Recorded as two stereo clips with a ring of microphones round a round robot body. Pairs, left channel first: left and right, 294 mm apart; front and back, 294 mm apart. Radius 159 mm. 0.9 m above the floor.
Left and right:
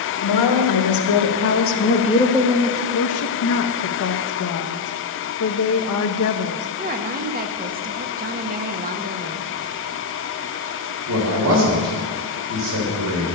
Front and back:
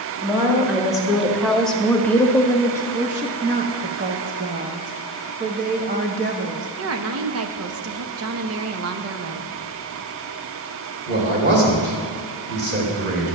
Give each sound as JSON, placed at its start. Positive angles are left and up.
{"t": 0.2, "sound": "a woman speaking", "azimuth_deg": 90, "distance_m": 1.7}
{"t": 2.9, "sound": "a woman speaking", "azimuth_deg": 120, "distance_m": 0.8}
{"t": 6.8, "sound": "a woman speaking", "azimuth_deg": -145, "distance_m": 1.1}
{"t": 11.1, "sound": "a man speaking", "azimuth_deg": -125, "distance_m": 3.5}